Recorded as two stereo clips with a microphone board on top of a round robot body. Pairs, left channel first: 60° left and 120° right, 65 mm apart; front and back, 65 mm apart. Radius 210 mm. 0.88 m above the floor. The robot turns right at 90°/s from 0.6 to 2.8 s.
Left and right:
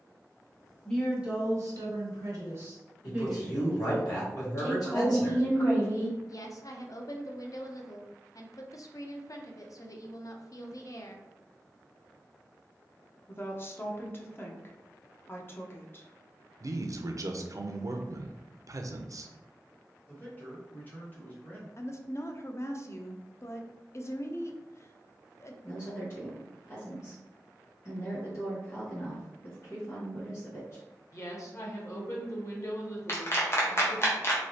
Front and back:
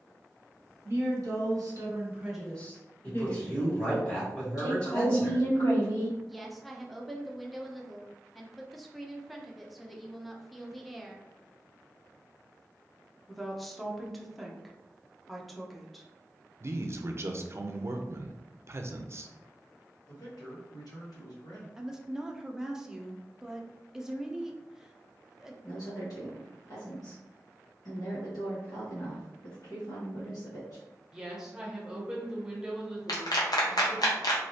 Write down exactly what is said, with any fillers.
Mere dull, stubborn prejudice. It puts you Bigotry. right back with Herbert Take all Spencer. peanut gravy. Yes, I have opened the window a little and put the screen in front of it so that you will not feel the air. Without stopping to think, I took it. These were just common workmen, peasants. The victor returned to his grandmother. I must not harass you, but is there any... Uh, Those other two, peasants. And there at the door, Kalganov, with Trifon Borisovich. Yes, I have opened the window a little and put...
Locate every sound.
0.8 s a woman speaking: 130° left, 1.5 m; by 4.0 s 55° right, 1.5 m
3.0 s a man speaking: 65° left, 1.7 m
4.6 s a woman speaking: 20° left, 1.6 m
6.3 s a woman speaking: 90° left, 0.7 m
13.3 s a woman speaking: 90° left, 0.9 m
16.6 s a man speaking: 140° right, 0.7 m
20.1 s a man speaking: straight ahead, 1.5 m
21.8 s a woman speaking: 100° left, 0.7 m
25.6 s a woman speaking: 20° left, 1.5 m
31.1 s a woman speaking: 100° left, 1.1 m
33.1 s a clap: 10° left, 0.9 m